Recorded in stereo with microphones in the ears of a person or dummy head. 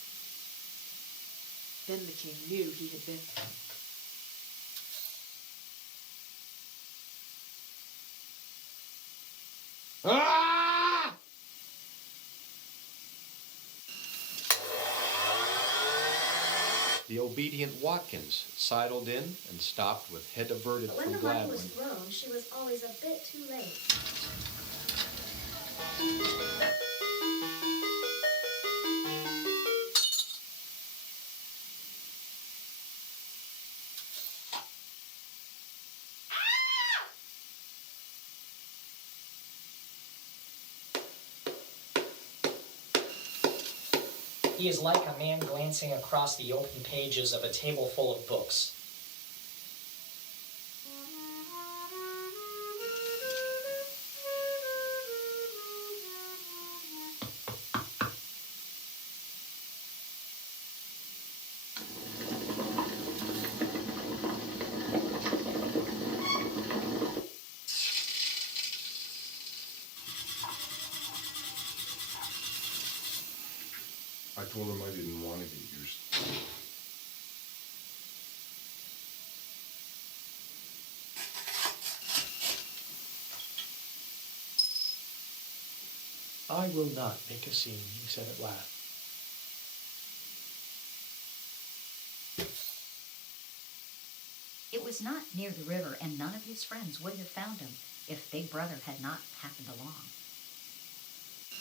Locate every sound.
1.9 s a woman speaking: 70° right (ahead or behind), 0.6 m
3.3 s a microwave: 45° left (ahead or behind), 0.6 m
10.0 s a scream: 10° left (ahead or behind), 0.5 m
14.5 s a blender: 15° left (ahead or behind), 0.5 m
17.1 s a man speaking: 35° right (ahead or behind), 0.6 m
20.9 s a woman speaking: 65° left (ahead or behind), 1.7 m
23.9 s tapping: 25° right (ahead or behind), 0.9 m
25.8 s a ringtone: 15° left (ahead or behind), 0.9 m
29.9 s breaking glass: 50° left (ahead or behind), 1.8 m
34.2 s chewing: 40° left (ahead or behind), 1.3 m
36.3 s a scream: 35° left (ahead or behind), 1.4 m
40.9 s a clap: 60° right (ahead or behind), 1.0 m
44.6 s a man speaking: 20° right (ahead or behind), 1.5 m
50.9 s a flute: 15° left (ahead or behind), 0.7 m
57.2 s knocking: centre (ahead or behind), 1.0 m
61.8 s boiling: 10° right (ahead or behind), 0.9 m
66.2 s a violin: 30° left (ahead or behind), 1.0 m
67.7 s frying: 55° left (ahead or behind), 1.9 m
70.0 s cutlery clinking: 60° left (ahead or behind), 2 m
74.4 s a man speaking: 15° left (ahead or behind), 0.8 m
76.1 s an explosion: 50° left (ahead or behind), 1.3 m
81.2 s tearing paper: 40° right (ahead or behind), 0.9 m
84.6 s a dropped coin: 20° left (ahead or behind), 1.0 m
86.5 s a man speaking: 35° right (ahead or behind), 0.8 m
92.4 s a thud: 20° left (ahead or behind), 1.9 m
94.7 s a woman speaking: centre (ahead or behind), 0.8 m